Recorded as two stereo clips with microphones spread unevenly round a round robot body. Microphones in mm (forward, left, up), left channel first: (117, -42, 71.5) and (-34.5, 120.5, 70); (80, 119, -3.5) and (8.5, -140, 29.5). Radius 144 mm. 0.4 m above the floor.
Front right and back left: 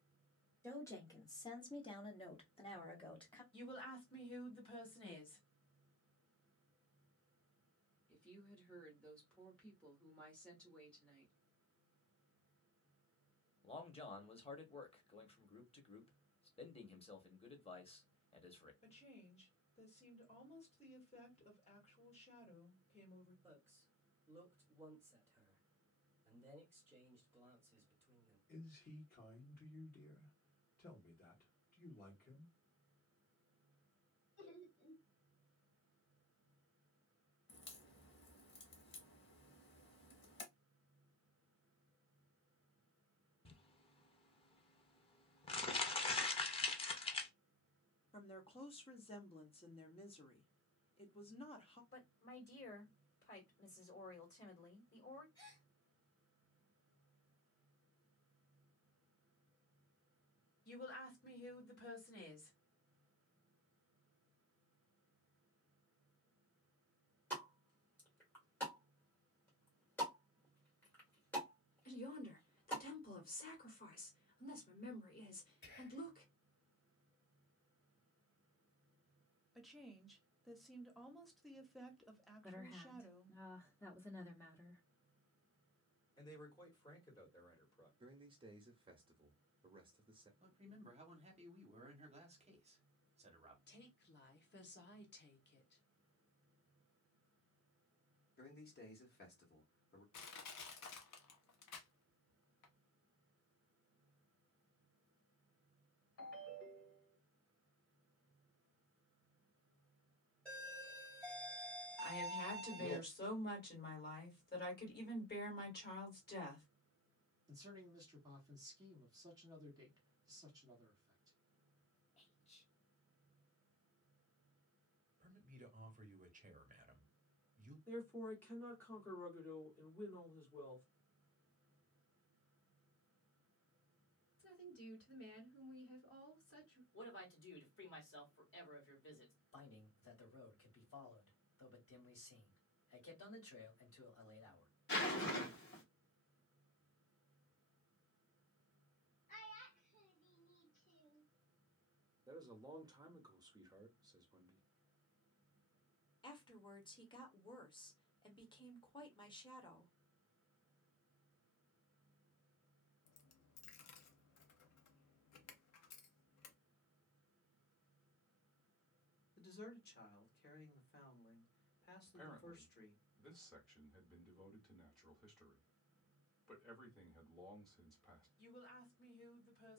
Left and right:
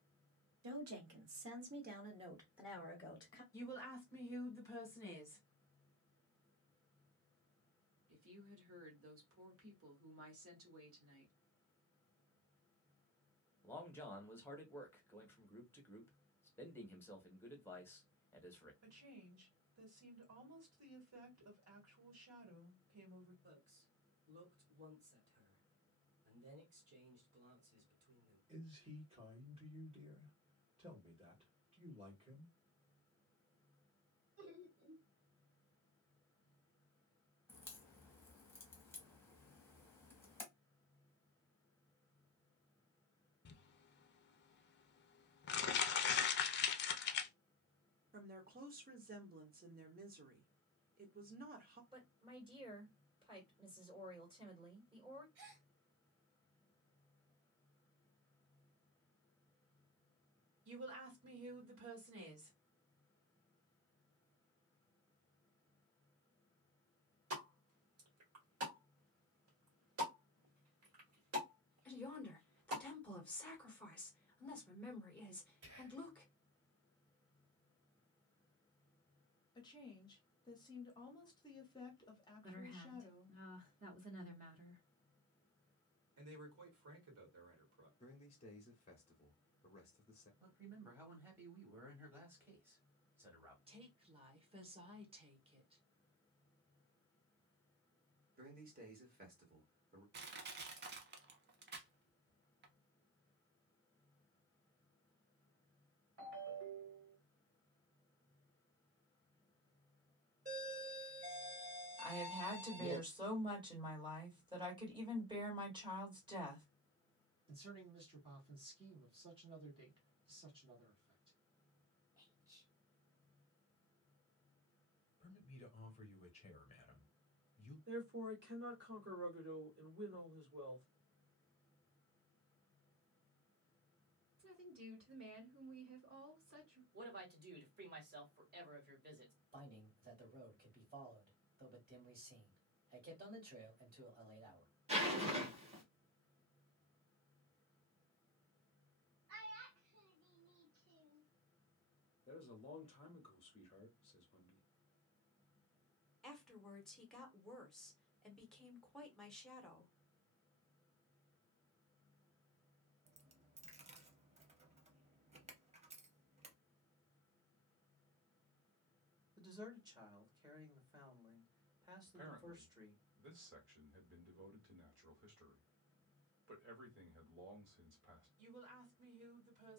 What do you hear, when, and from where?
0.6 s a woman speaking: 125° right, 1.2 m; by 3.4 s 20° left, 1.1 m
3.5 s a woman speaking: 10° left, 1.1 m
8.1 s a woman speaking: 130° right, 1.2 m
13.6 s a man speaking: 5° left, 1.1 m
18.8 s a woman speaking: 100° right, 1.5 m
23.4 s a man speaking: 150° right, 1.6 m
28.5 s a man speaking: 40° right, 1.3 m
34.4 s laughter: 75° right, 2 m
37.5 s a crack: 10° right, 1.1 m
43.5 s crumpling: 20° left, 0.6 m
48.1 s a woman speaking: 75° right, 0.8 m
51.9 s a woman speaking: 35° right, 1.6 m
55.4 s a gasp: 120° right, 1.3 m
60.6 s a woman speaking: 75° right, 1.8 m
67.3 s a pop: 125° right, 1.4 m
71.8 s a woman speaking: 5° right, 1.7 m
75.6 s whispering: 70° right, 2 m
79.5 s a woman speaking: 45° left, 0.9 m
82.4 s a woman speaking: 105° right, 1.0 m
86.2 s a man speaking: 115° right, 1.4 m
88.0 s a man speaking: 90° left, 0.8 m
90.4 s a man speaking: 165° left, 1.0 m
93.7 s a woman speaking: 35° right, 1.1 m
98.4 s a man speaking: 55° right, 1.5 m
100.1 s crushing: 55° right, 0.7 m
106.2 s a ringtone: 70° right, 1.7 m
110.5 s a doorbell: 130° right, 1.8 m
112.0 s a woman speaking: 35° right, 1.9 m
117.5 s a man speaking: 170° right, 1.5 m
122.2 s whispering: 25° right, 0.8 m
125.2 s a man speaking: 110° left, 1.0 m
127.9 s a man speaking: 120° right, 1.6 m
134.4 s a woman speaking: 80° right, 1.9 m
136.9 s a man speaking: 50° right, 1.6 m
139.5 s a man speaking: 55° right, 1.6 m
144.9 s a zipper: 40° right, 1.3 m
149.3 s a child speaking: 85° right, 1.2 m
152.3 s a man speaking: 80° left, 0.8 m
156.2 s a woman speaking: straight ahead, 1.0 m
163.1 s a dropped coin: 40° right, 0.6 m
169.4 s a man speaking: 30° right, 1.3 m
172.1 s a man speaking: 135° right, 1.5 m
178.4 s a woman speaking: 45° right, 1.9 m